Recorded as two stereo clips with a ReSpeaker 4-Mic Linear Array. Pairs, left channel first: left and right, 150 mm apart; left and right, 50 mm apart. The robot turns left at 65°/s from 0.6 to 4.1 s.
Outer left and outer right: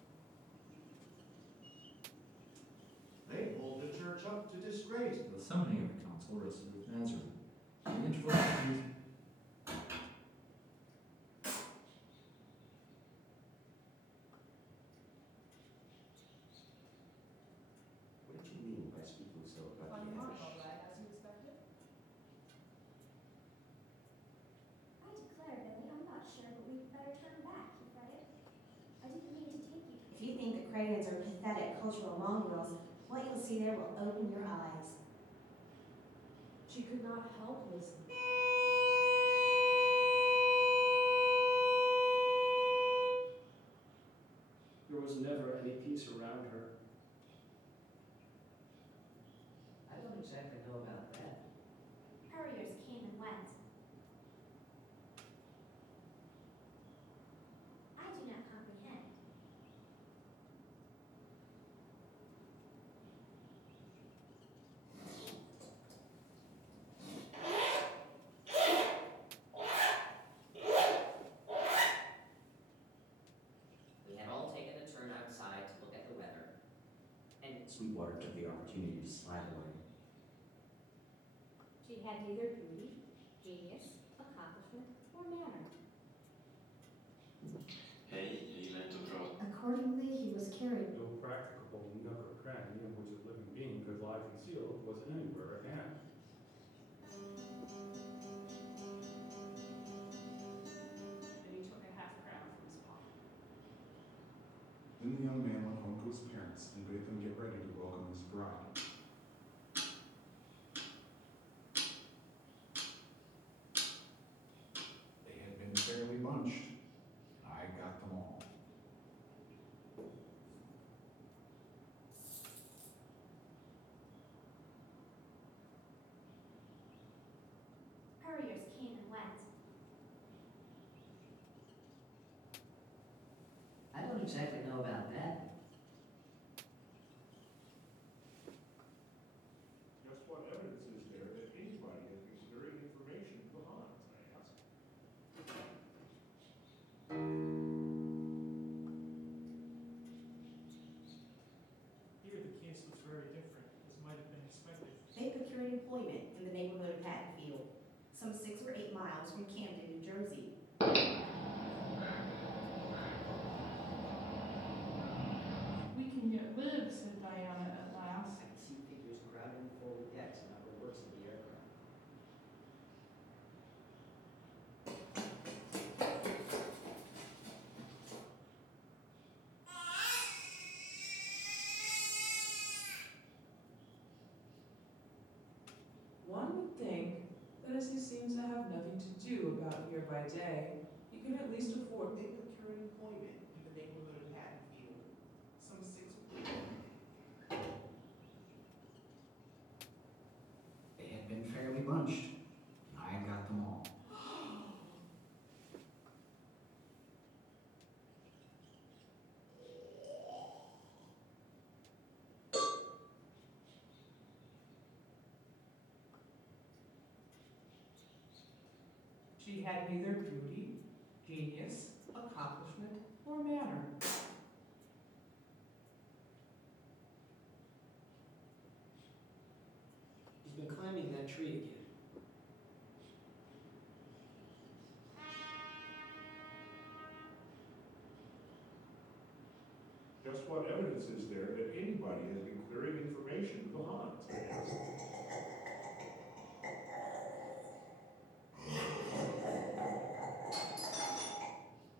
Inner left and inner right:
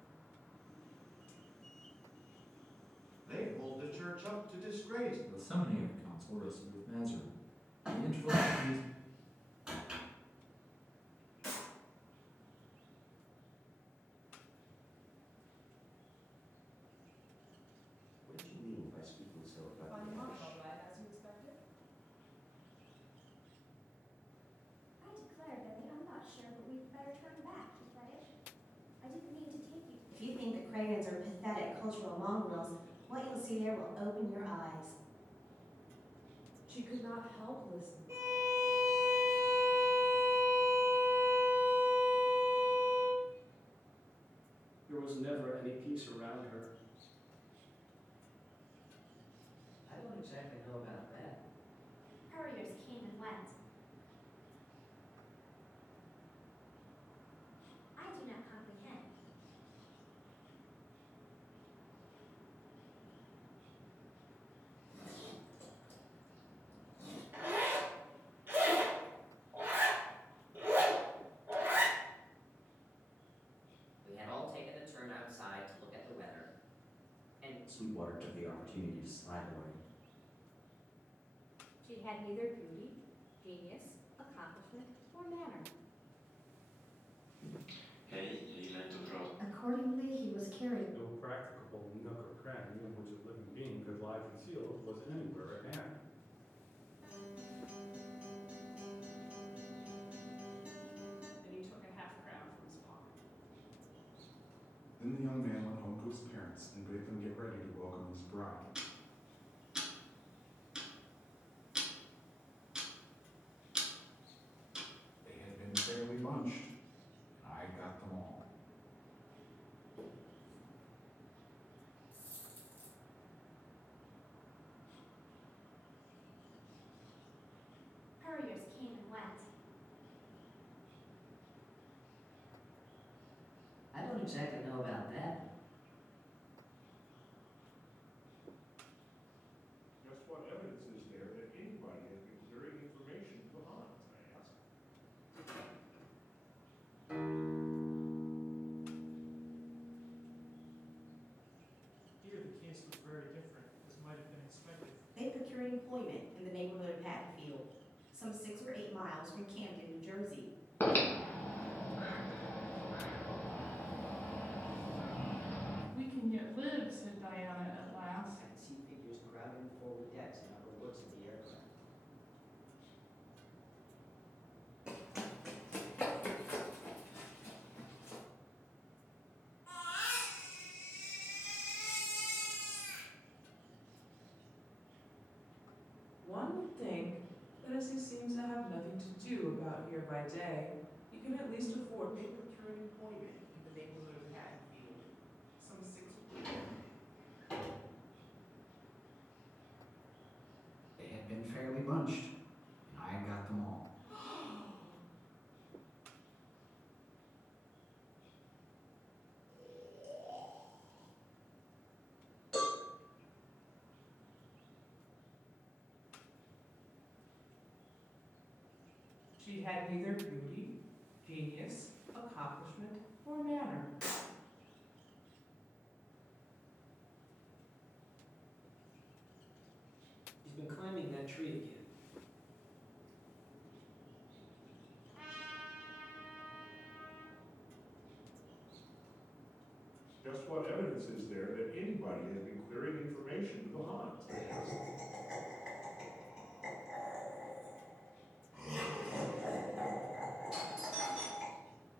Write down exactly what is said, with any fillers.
They hold the church up to disgrace. The summoning of the council rested with Nazareth. The interval between What did you mean by speaking so about the mark, all right, as you expected? I declare, Billy, I'm not sure, but we'd better turn back, pathetic. I didn't mean to take you. If you think the Cragans are pathetic cultural mongrels, what you'll see there will open your eyes. She could not help listening. There was never any peace around her. I don't exactly know about that. Couriers came and went. I do not comprehend. We had all taken a turn outside to look at the weather, and Sweetwater took the opportunity to slide away. She had neither beauty, genius, accomplishment, or manner. Hej, gillar inte att prata. Accordingly, he was carried. No practicable nook or cranny in which a living being could lie concealed was anywhere at hand. And he took a half crown from his pocket. Then the young man went home to his parents and bade them get ready to welcome his bride. They had been fairly bunched. I got them all. Couriers came and went. I don't exactly know about that. Just what evidence is there that anybody is considering information to Hans, I asked. Here the case was very different, as might have been expected. They procured employment in the neighborhood of Hatfield, some six or eight miles from Camden, New Jersey. We can yet live, said Diana at last. I could see figures crowding forward decks and upper works of the aircraft. One would think that as he seemed to have nothing to do about here by day, he could at least afford to procure employment in the neighborhood of Hatfield, some six weeks. They had been fairly bunched, and I got them all. She had neither beauty, genius, accomplishment, or manner. He's been climbing that tree again. Just what evidence is there that anybody has been clearing information to the Hans? I asked.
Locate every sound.
3.3 s a man speaking: 15° right (ahead or behind), 1.5 m; by 5.2 s 25° right (ahead or behind), 1.5 m
5.3 s a man speaking: 5° left (ahead or behind), 1.6 m
7.8 s a cupboard door: 15° right (ahead or behind), 0.6 m
11.4 s a clap: 10° left (ahead or behind), 1.8 m
18.3 s a man speaking: 15° left (ahead or behind), 1.5 m
19.7 s a woman speaking: 5° right (ahead or behind), 1.7 m
25.0 s a woman speaking: 20° right (ahead or behind), 1.0 m
30.1 s a woman speaking: 15° right (ahead or behind), 1.0 m
36.7 s a woman speaking: 20° right (ahead or behind), 1.3 m
38.1 s a violin: 75° right (ahead or behind), 0.9 m
44.9 s a man speaking: 20° right (ahead or behind), 1.6 m
49.9 s a man speaking: 20° left (ahead or behind), 1.0 m
52.3 s a woman speaking: 10° left (ahead or behind), 1.1 m
58.0 s a woman speaking: 50° left (ahead or behind), 1.5 m
64.7 s a zipper: 45° left (ahead or behind), 1.9 m
67.3 s a zipper: 45° right (ahead or behind), 0.7 m
74.0 s a man speaking: 10° right (ahead or behind), 1.7 m
77.7 s a man speaking: 15° left (ahead or behind), 1.7 m
81.8 s a woman speaking: 35° left (ahead or behind), 1.5 m
87.4 s singing: 15° left (ahead or behind), 2.0 m
89.4 s a woman speaking: 25° right (ahead or behind), 1.0 m
90.9 s a man speaking: 50° left (ahead or behind), 1.6 m
97.0 s a guitar: 25° right (ahead or behind), 0.8 m
101.4 s a woman speaking: 20° left (ahead or behind), 1.0 m
105.0 s a man speaking: 35° left (ahead or behind), 1.5 m
108.8 s ticking: 15° right (ahead or behind), 0.6 m
115.2 s a man speaking: 45° left (ahead or behind), 1.8 m
120.0 s a finger snap: centre (ahead or behind), 1.1 m
122.1 s a dropped coin: 40° left (ahead or behind), 0.8 m
128.2 s a woman speaking: 15° right (ahead or behind), 1.5 m
133.9 s a man speaking: 5° left (ahead or behind), 1.1 m
140.0 s a man speaking: 20° left (ahead or behind), 1.0 m
145.3 s a rattle: 65° left (ahead or behind), 1.2 m
147.1 s a guitar: 20° right (ahead or behind), 1.0 m
152.2 s a man speaking: 10° left (ahead or behind), 1.4 m
155.2 s a woman speaking: 10° right (ahead or behind), 1.0 m
160.8 s breathing: 40° left (ahead or behind), 0.9 m
165.9 s a woman speaking: 20° right (ahead or behind), 1.0 m
168.4 s a man speaking: 15° left (ahead or behind), 1.9 m
174.9 s running footsteps: 20° right (ahead or behind), 0.7 m; by 178.2 s 55° left (ahead or behind), 2 m
179.7 s a baby crying: 55° left (ahead or behind), 1.0 m
186.2 s a woman speaking: 20° left (ahead or behind), 1.9 m
192.2 s a woman speaking: 35° right (ahead or behind), 1.5 m
196.3 s a drawer: 25° left (ahead or behind), 1.5 m
201.0 s a man speaking: centre (ahead or behind), 1.5 m
203.9 s a gasp: 20° left (ahead or behind), 1.2 m
209.5 s snoring: 50° right (ahead or behind), 1.0 m
212.5 s a cowbell: 10° left (ahead or behind), 1.7 m
219.4 s a woman speaking: 10° right (ahead or behind), 1.0 m
224.0 s a clap: 15° left (ahead or behind), 1.7 m
230.4 s a man speaking: centre (ahead or behind), 1.4 m
235.1 s a trumpet: 15° right (ahead or behind), 0.6 m
240.2 s a man speaking: 15° left (ahead or behind), 1.3 m
244.3 s laughter: 10° right (ahead or behind), 1.0 m
250.5 s a doorbell: 5° right (ahead or behind), 1.7 m